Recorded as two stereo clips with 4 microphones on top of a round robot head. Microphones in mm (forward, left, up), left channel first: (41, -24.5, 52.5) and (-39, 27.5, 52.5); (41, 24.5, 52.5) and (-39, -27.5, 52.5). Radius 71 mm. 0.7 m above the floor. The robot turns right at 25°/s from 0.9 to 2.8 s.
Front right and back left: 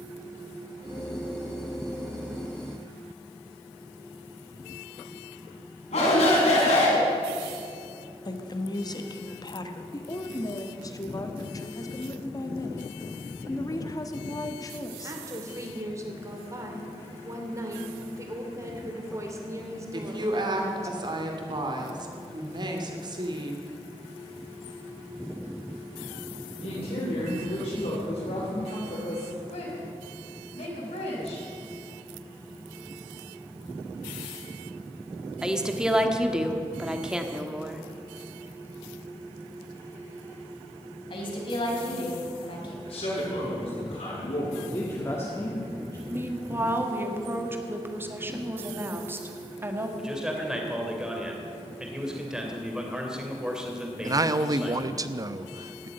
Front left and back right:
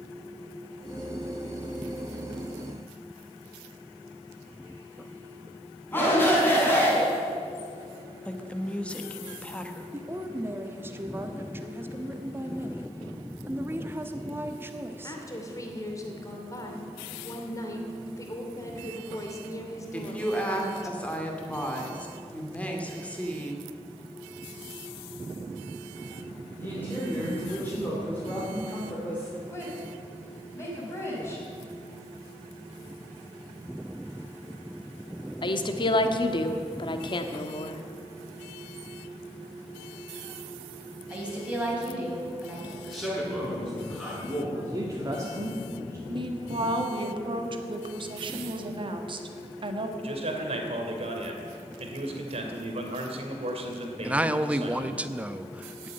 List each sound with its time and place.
5.9 s a shout: 35° right, 5.5 m
8.2 s a woman speaking: 40° right, 1.3 m
9.9 s a woman speaking: 80° right, 1.1 m
15.0 s a woman speaking: 90° left, 2.5 m
19.9 s a woman speaking: 110° left, 2.5 m
26.6 s a man speaking: 35° right, 3 m
29.5 s a woman speaking: 30° right, 5.5 m
35.4 s a woman speaking: 65° left, 1.3 m
41.1 s a woman speaking: 70° right, 4 m
42.8 s a man speaking: 50° right, 7.5 m
44.5 s a man speaking: 90° right, 1.9 m
46.1 s a woman speaking: 150° right, 1.7 m
50.0 s a man speaking: 130° right, 2.5 m
54.0 s a man speaking: 145° left, 0.7 m